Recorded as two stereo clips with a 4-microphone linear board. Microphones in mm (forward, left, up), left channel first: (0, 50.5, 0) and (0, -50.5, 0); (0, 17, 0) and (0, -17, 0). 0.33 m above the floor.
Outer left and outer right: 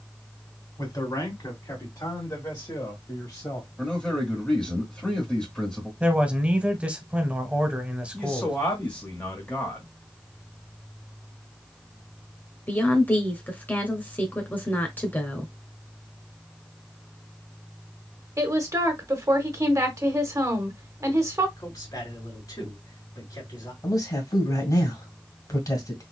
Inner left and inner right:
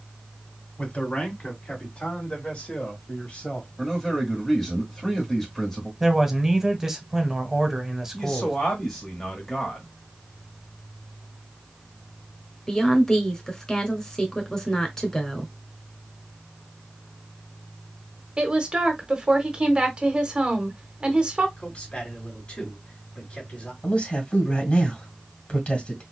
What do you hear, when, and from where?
0.8 s a man speaking: 45° left (ahead or behind), 2.5 m; by 3.7 s 40° left (ahead or behind), 1.8 m
3.8 s a man speaking: 15° left (ahead or behind), 1.3 m
6.0 s a man speaking: 15° right (ahead or behind), 0.9 m
8.1 s a man speaking: 15° left (ahead or behind), 1.5 m
12.7 s a woman speaking: 20° left (ahead or behind), 1.2 m
18.4 s a woman speaking: 35° right (ahead or behind), 1.3 m
21.6 s a man speaking: 40° left (ahead or behind), 2.5 m
23.8 s a man speaking: 40° left (ahead or behind), 1.6 m